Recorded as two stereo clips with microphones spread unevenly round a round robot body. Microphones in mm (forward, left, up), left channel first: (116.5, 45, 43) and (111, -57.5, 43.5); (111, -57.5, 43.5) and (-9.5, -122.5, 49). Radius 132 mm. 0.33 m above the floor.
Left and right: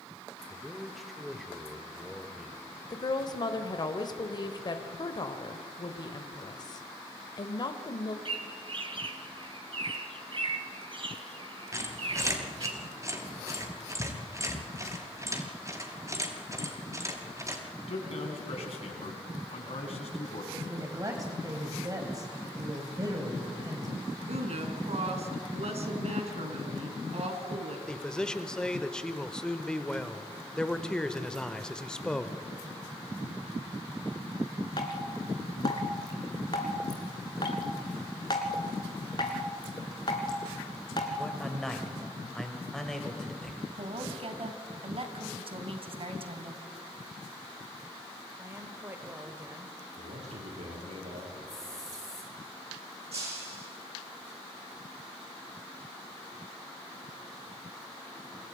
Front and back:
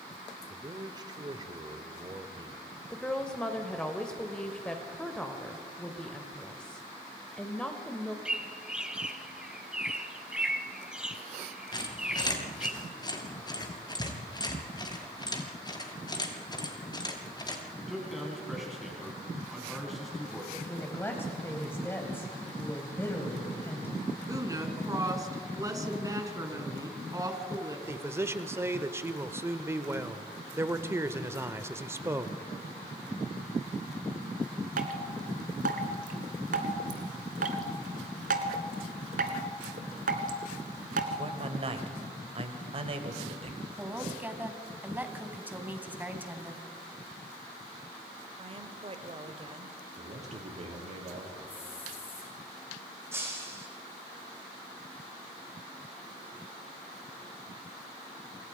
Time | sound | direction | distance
0.5 | a man speaking | 175° left | 1.2 m
2.9 | a woman speaking | 110° left | 1.3 m
8.2 | a bird | 70° right | 2 m
11.7 | a squeak | 30° right | 4.5 m
17.8 | a man speaking | 120° left | 3.5 m
20.5 | a woman speaking | 45° right | 2.5 m
24.3 | a woman speaking | 85° right | 4 m
27.9 | a man speaking | 160° left | 0.9 m
34.8 | dripping | 155° left | 0.9 m
41.1 | a man speaking | 175° left | 1.8 m
43.7 | a woman speaking | 75° right | 2.5 m
48.4 | a woman speaking | 150° right | 1.7 m
50.0 | a man speaking | 120° right | 7.5 m
51.5 | a hiss | straight ahead | 9.5 m
53.1 | breaking glass | 80° right | 7 m